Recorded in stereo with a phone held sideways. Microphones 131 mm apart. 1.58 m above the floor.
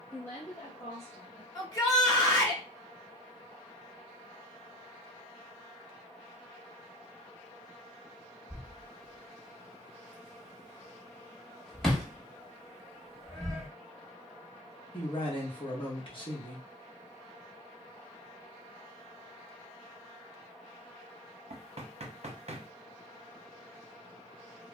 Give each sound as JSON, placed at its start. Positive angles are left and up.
{"t": 0.1, "sound": "a woman speaking", "side_deg": 5, "distance_m": 0.9}
{"t": 1.6, "sound": "a shout", "side_deg": 30, "distance_m": 1.4}
{"t": 8.5, "sound": "a thud", "side_deg": 5, "distance_m": 1.0}
{"t": 14.9, "sound": "a man speaking", "side_deg": 40, "distance_m": 1.1}
{"t": 21.5, "sound": "knocking", "side_deg": -55, "distance_m": 0.6}